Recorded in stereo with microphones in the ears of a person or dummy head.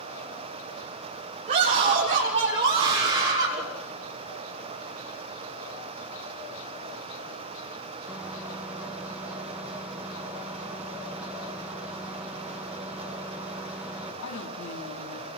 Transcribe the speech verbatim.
I don't blame you.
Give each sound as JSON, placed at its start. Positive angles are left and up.
{"t": 1.5, "sound": "a scream", "side_deg": -50, "distance_m": 3.0}
{"t": 8.1, "sound": "a microwave", "side_deg": -5, "distance_m": 1.4}
{"t": 14.2, "sound": "a woman speaking", "side_deg": 85, "distance_m": 3.5}